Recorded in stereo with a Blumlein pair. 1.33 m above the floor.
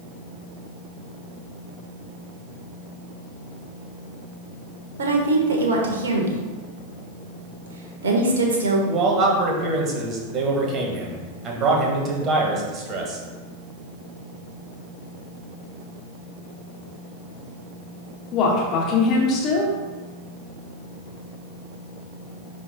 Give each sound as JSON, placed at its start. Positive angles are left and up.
{"t": 5.0, "sound": "a woman speaking", "azimuth_deg": -65, "distance_m": 1.3}
{"t": 8.9, "sound": "a man speaking", "azimuth_deg": -30, "distance_m": 1.6}
{"t": 18.3, "sound": "a woman speaking", "azimuth_deg": 30, "distance_m": 1.5}